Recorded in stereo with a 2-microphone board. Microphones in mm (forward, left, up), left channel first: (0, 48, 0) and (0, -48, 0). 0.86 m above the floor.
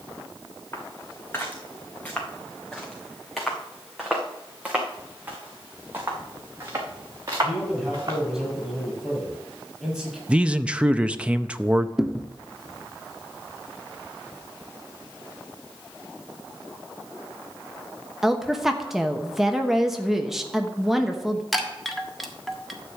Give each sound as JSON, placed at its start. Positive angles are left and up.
{"t": 0.7, "sound": "footsteps", "side_deg": 25, "distance_m": 3.5}
{"t": 7.4, "sound": "a man speaking", "side_deg": -10, "distance_m": 5.5}
{"t": 10.3, "sound": "a man speaking", "side_deg": -10, "distance_m": 0.6}
{"t": 12.0, "sound": "a thud", "side_deg": -5, "distance_m": 0.6}
{"t": 18.2, "sound": "a woman speaking", "side_deg": -5, "distance_m": 1.0}
{"t": 21.5, "sound": "a chime", "side_deg": 0, "distance_m": 1.5}